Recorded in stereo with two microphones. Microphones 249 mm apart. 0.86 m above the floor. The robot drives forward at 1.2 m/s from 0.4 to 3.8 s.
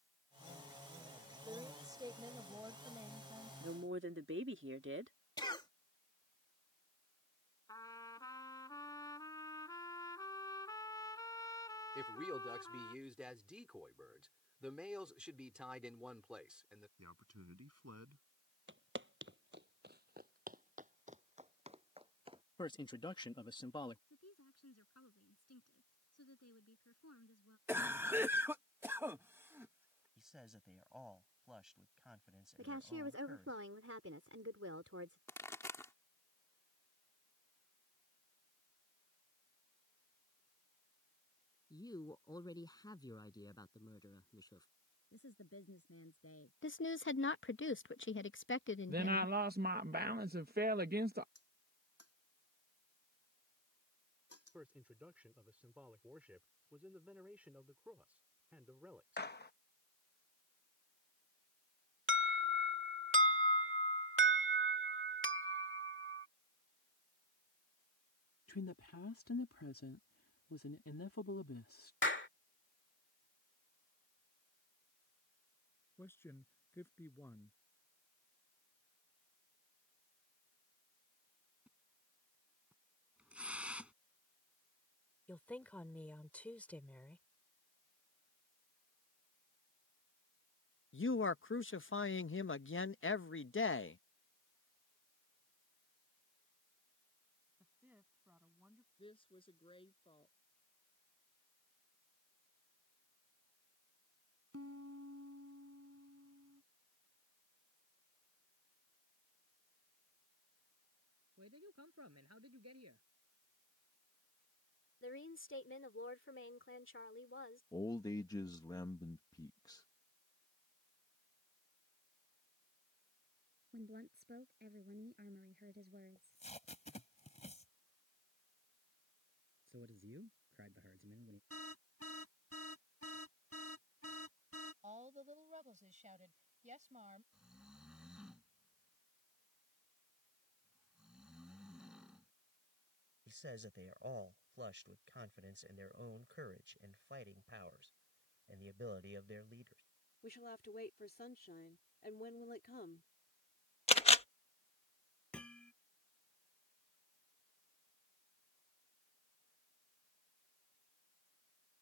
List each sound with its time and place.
1.4 s a woman speaking: 15° right (ahead or behind); by 3.5 s 10° right (ahead or behind)
3.6 s a woman speaking: 60° right (ahead or behind); by 5.1 s 50° right (ahead or behind)
5.4 s a cough: 15° left (ahead or behind)
7.7 s a trumpet: 15° left (ahead or behind)
11.9 s a man speaking: 5° right (ahead or behind)
17.0 s a man speaking: 80° right
18.7 s footsteps: 50° right (ahead or behind); by 22.4 s 20° right (ahead or behind)
22.6 s a man speaking: 20° left (ahead or behind)
24.1 s a woman speaking: 80° left
27.7 s a cough: 10° right (ahead or behind)
30.2 s a man speaking: centre (ahead or behind)
32.6 s a woman speaking: 70° right (ahead or behind)
35.3 s a pop: 10° left (ahead or behind)
41.7 s a woman speaking: 15° left (ahead or behind)
45.1 s a woman speaking: 65° left (ahead or behind)
46.6 s a woman speaking: 50° left (ahead or behind)
48.9 s a woman speaking: 40° right (ahead or behind)
51.4 s a crack: 70° left (ahead or behind)
54.5 s a man speaking: 5° right (ahead or behind)
59.2 s a gunshot: 40° left (ahead or behind)
62.1 s an alarm: 50° right (ahead or behind)
68.5 s a woman speaking: 65° left (ahead or behind)
72.0 s a clap: 50° left (ahead or behind)
76.0 s a man speaking: 10° left (ahead or behind)
81.7 s a splash: 5° right (ahead or behind)
85.3 s a woman speaking: 5° left (ahead or behind)
90.9 s a man speaking: 55° left (ahead or behind)
97.6 s a woman speaking: 5° right (ahead or behind)
99.0 s a woman speaking: 20° left (ahead or behind)
104.5 s a piano: 75° right (ahead or behind)
111.4 s a man speaking: 85° right
115.0 s a woman speaking: 55° left (ahead or behind)
117.7 s a man speaking: 15° left (ahead or behind)
123.7 s a woman speaking: 40° right (ahead or behind)
126.2 s tape being pulled: 25° left (ahead or behind)
129.7 s a man speaking: 55° right (ahead or behind)
131.5 s an alarm: 70° right (ahead or behind)
134.8 s a woman speaking: 30° right (ahead or behind)
137.3 s snoring: 5° right (ahead or behind)
143.3 s a man speaking: 50° right (ahead or behind)
150.2 s a woman speaking: 40° left (ahead or behind)
153.9 s a camera shutter: 25° left (ahead or behind)
155.3 s hammering: 5° left (ahead or behind)